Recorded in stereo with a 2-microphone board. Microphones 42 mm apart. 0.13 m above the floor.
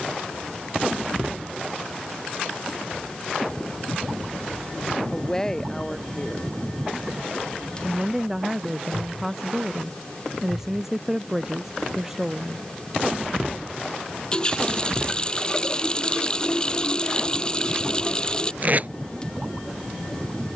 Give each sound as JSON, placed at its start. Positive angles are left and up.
{"t": 5.1, "sound": "a woman speaking", "side_deg": 15}
{"t": 7.8, "sound": "a woman speaking", "side_deg": -10}
{"t": 14.3, "sound": "a running tap", "side_deg": 20}
{"t": 18.6, "sound": "tape being pulled", "side_deg": -45}